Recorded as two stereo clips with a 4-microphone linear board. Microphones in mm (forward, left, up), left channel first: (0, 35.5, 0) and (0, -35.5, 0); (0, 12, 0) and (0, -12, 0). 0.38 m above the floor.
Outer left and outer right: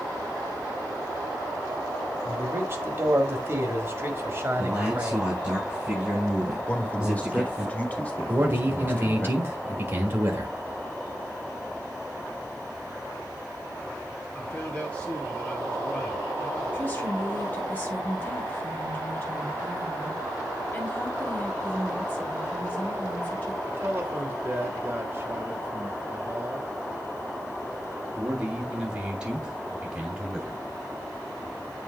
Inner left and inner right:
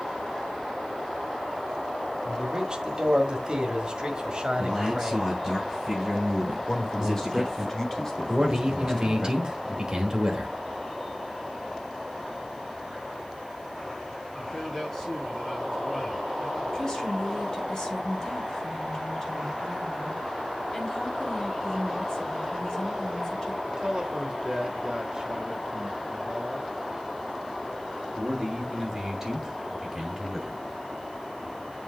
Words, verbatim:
When we reached the door of the theater, the streets were shining. The lad saw a dark figure moving, as if to get duties. Before the evening of the eighteenth, it began to wither. I found out soon that I was right. This removed a certain dark from the garden, and how can I bring that something was all on such a telephone that got shot up from the hall? Before the evening of the eighteenth, it began to wither.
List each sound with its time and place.
2.2 s a man speaking: 35° right (ahead or behind), 1.5 m
4.6 s a man speaking: 15° right (ahead or behind), 3 m
6.7 s a man speaking: 20° left (ahead or behind), 1.4 m
8.3 s a man speaking: 35° right (ahead or behind), 1.4 m
14.3 s a man speaking: 15° left (ahead or behind), 4 m
16.7 s a woman speaking: 25° left (ahead or behind), 2.5 m
23.7 s a man speaking: 35° right (ahead or behind), 1.5 m
28.1 s a man speaking: 15° right (ahead or behind), 2.5 m